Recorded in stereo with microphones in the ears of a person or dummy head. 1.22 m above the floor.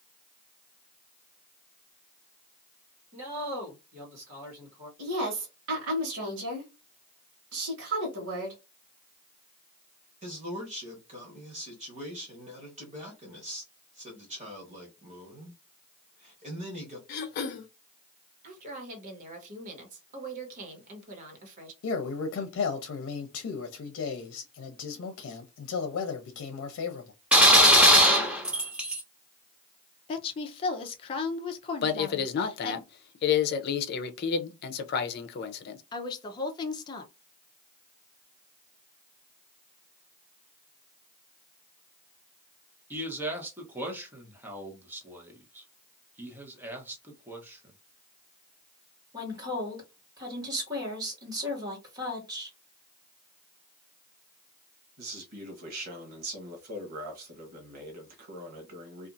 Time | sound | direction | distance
3.1 | a man speaking | 45° right (ahead or behind) | 1.3 m
5.0 | a woman speaking | 65° right (ahead or behind) | 1.1 m
10.2 | a man speaking | 35° right (ahead or behind) | 1.0 m
17.1 | throat clearing | 55° left (ahead or behind) | 0.6 m
18.4 | a woman speaking | 50° right (ahead or behind) | 1.3 m
21.8 | a man speaking | 85° left | 0.7 m
27.3 | a gunshot | 5° right (ahead or behind) | 0.6 m
30.1 | a woman speaking | 30° left (ahead or behind) | 0.6 m
31.8 | a man speaking | 60° left (ahead or behind) | 0.7 m
35.9 | a woman speaking | 25° left (ahead or behind) | 0.6 m
42.9 | a man speaking | 15° right (ahead or behind) | 1.0 m
49.1 | a woman speaking | 25° right (ahead or behind) | 1.4 m
55.0 | a man speaking | 50° right (ahead or behind) | 1.0 m